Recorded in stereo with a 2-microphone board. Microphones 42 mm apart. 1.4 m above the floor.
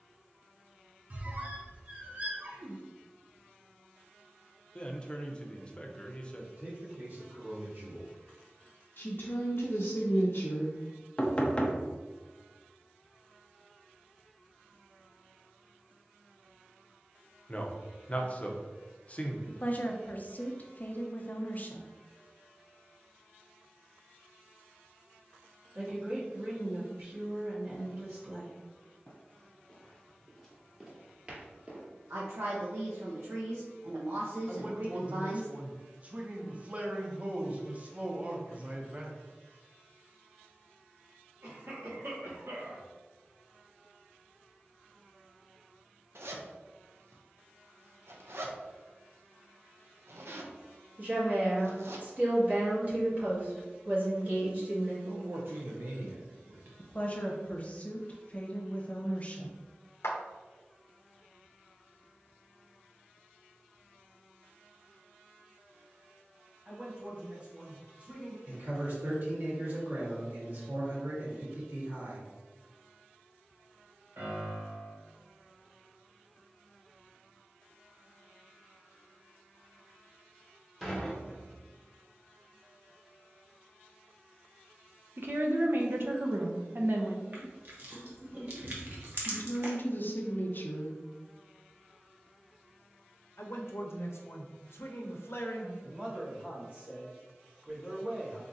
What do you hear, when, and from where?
1.1 s a squeak: 35° right (ahead or behind), 0.6 m
4.8 s a man speaking: 25° left (ahead or behind), 0.6 m
6.6 s a man speaking: 45° right (ahead or behind), 1.3 m
9.0 s a woman speaking: 50° left (ahead or behind), 0.6 m
11.2 s knocking: 25° left (ahead or behind), 0.5 m
17.5 s a man speaking: 30° left (ahead or behind), 0.6 m
19.5 s a woman speaking: 40° left (ahead or behind), 0.6 m
25.8 s a woman speaking: 75° right (ahead or behind), 1.5 m
29.1 s running footsteps: 30° left (ahead or behind), 1.7 m; by 31.9 s 35° right (ahead or behind), 1.7 m
32.1 s a woman speaking: 80° right, 0.8 m
34.5 s a man speaking: 30° right (ahead or behind), 0.6 m
41.4 s a cough: 75° right (ahead or behind), 1.9 m
46.1 s a zipper: 70° right (ahead or behind), 0.6 m
51.0 s a woman speaking: 40° right (ahead or behind), 1.7 m
55.0 s a man speaking: 55° right (ahead or behind), 0.6 m
56.8 s a woman speaking: 35° left (ahead or behind), 0.9 m
60.0 s a clap: 80° left, 0.6 m
66.7 s a man speaking: 30° right (ahead or behind), 1.4 m
68.5 s a man speaking: 55° right (ahead or behind), 1.5 m
74.2 s a piano: 65° right (ahead or behind), 1.8 m
80.8 s dishes clattering: centre (ahead or behind), 1.4 m
85.2 s a woman speaking: 55° right (ahead or behind), 0.7 m
87.3 s crushing: 50° right (ahead or behind), 0.9 m
89.2 s a woman speaking: 50° left (ahead or behind), 0.6 m
93.4 s a man speaking: 70° left (ahead or behind), 0.7 m
95.8 s a man speaking: 25° right (ahead or behind), 1.7 m